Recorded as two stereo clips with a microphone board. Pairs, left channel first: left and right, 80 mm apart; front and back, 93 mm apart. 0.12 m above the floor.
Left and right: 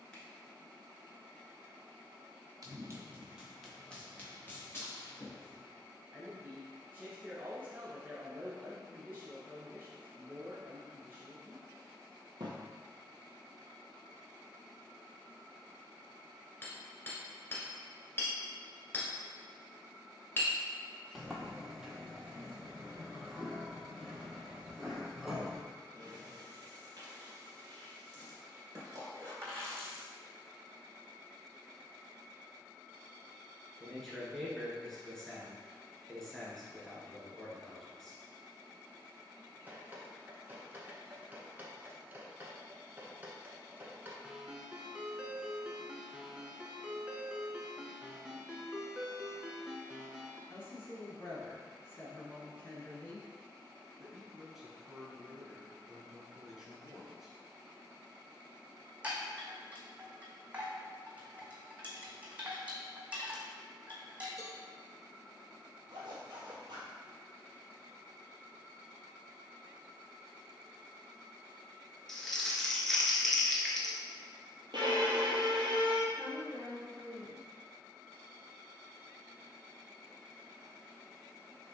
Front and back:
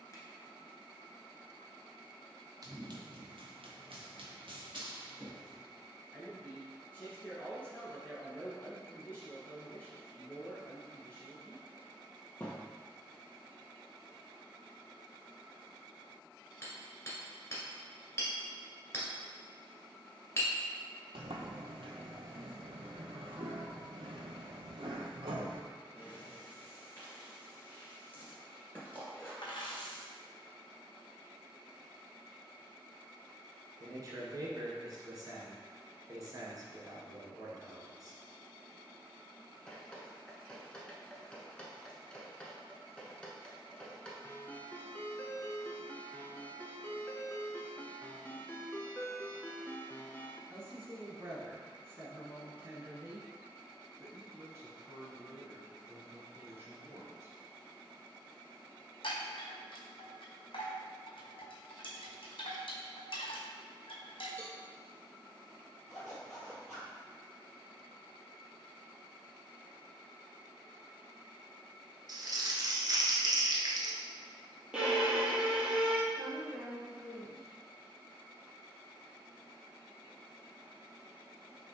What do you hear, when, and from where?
0.1 s a finger snap: 25° left, 1.2 m
2.6 s running footsteps: 135° right, 1.2 m; by 5.6 s 140° left, 3 m
6.1 s a man speaking: 50° right, 1.3 m
12.4 s a thud: 75° right, 1.2 m
16.6 s hammering: 40° left, 1.5 m
21.1 s a sliding door: 175° right, 0.9 m
25.9 s breathing: 70° right, 2.0 m
29.4 s a dropped coin: 30° right, 1.5 m
33.8 s a man speaking: 170° left, 1.5 m
39.7 s dripping: 65° right, 0.9 m
44.2 s a ringtone: 30° right, 0.7 m
50.5 s a woman speaking: 130° left, 1.3 m
54.0 s a man speaking: 170° right, 1.1 m
59.0 s a chime: 15° right, 1.2 m
64.4 s a cowbell: 60° left, 0.7 m
65.9 s a zipper: 90° right, 1.9 m
72.1 s crumpling: 175° left, 0.9 m
74.7 s a violin: 105° right, 1.2 m
76.1 s a woman speaking: 90° left, 1.9 m